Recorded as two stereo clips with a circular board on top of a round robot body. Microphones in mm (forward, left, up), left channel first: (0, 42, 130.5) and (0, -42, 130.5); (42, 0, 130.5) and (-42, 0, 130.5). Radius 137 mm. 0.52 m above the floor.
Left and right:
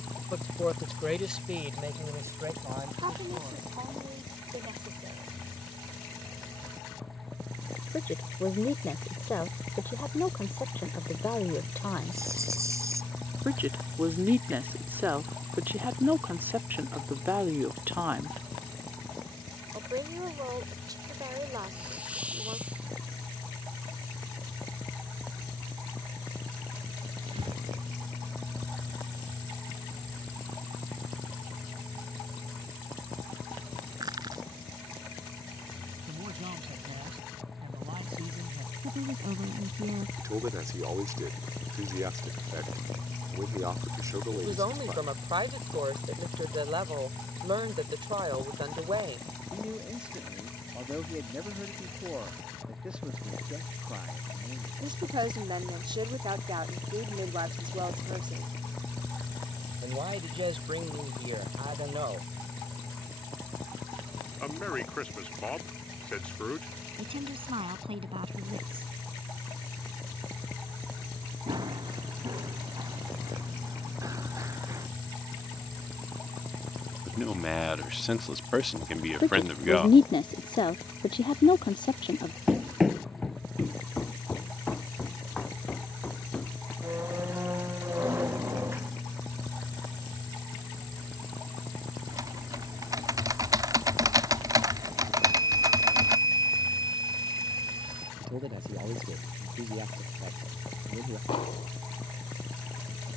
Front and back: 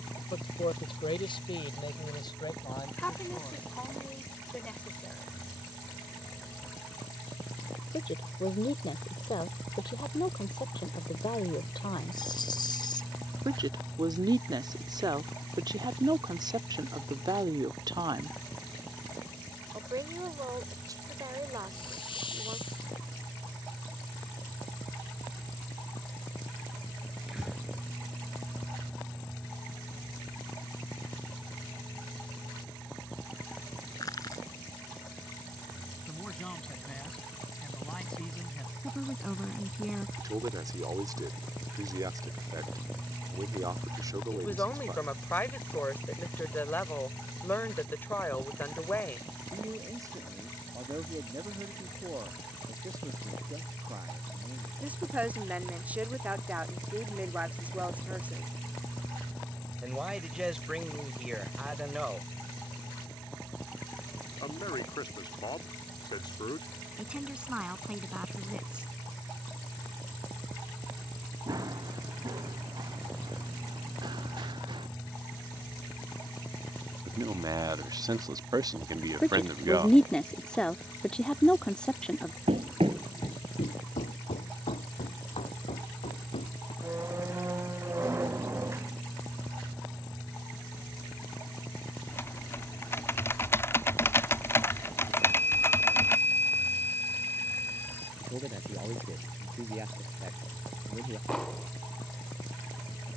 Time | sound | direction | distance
0.2 | a man speaking | 25° left | ?
3.0 | a woman speaking | 70° right | ?
7.9 | a woman speaking | 25° left | ?
12.1 | a rattle | 35° right | ?
13.4 | a woman speaking | 155° right | ?
19.7 | a woman speaking | 135° right | ?
21.7 | a hiss | 15° right | ?
27.3 | breathing | 95° right | ?
34.0 | crushing | 45° right | ?
36.1 | a man speaking | 80° right | ?
38.8 | a woman speaking | 90° right | ?
40.2 | a man speaking | 140° right | ?
44.3 | a woman speaking | 65° right | ?
49.5 | a man speaking | 165° right | ?
54.8 | a woman speaking | 110° right | ?
59.8 | a man speaking | 95° right | ?
64.4 | a man speaking | 15° left | ?
67.0 | a woman speaking | 100° right | ?
71.5 | running footsteps | 130° right | ?
77.0 | a man speaking | straight behind | ?
79.2 | a woman speaking | 80° left | ?
82.5 | running footsteps | 175° right | ?
86.8 | a squeak | 140° right | ?
92.1 | typing on a keyboard | 55° right | ?
95.2 | a flute | 65° right | ?
98.2 | a man speaking | 115° right | ?
101.3 | an explosion | 85° left | ?